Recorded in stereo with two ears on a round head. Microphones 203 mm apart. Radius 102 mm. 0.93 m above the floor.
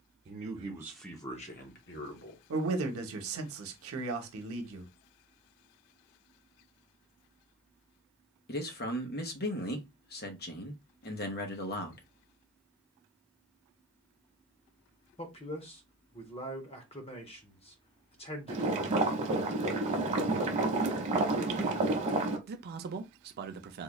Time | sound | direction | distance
0.2 | a man speaking | 40° right (ahead or behind) | 0.9 m
2.5 | a man speaking | 65° right (ahead or behind) | 0.9 m
8.5 | a man speaking | 45° left (ahead or behind) | 0.9 m
15.2 | a man speaking | 25° left (ahead or behind) | 0.9 m
18.5 | boiling | 30° right (ahead or behind) | 0.8 m
22.5 | a man speaking | 45° right (ahead or behind) | 0.5 m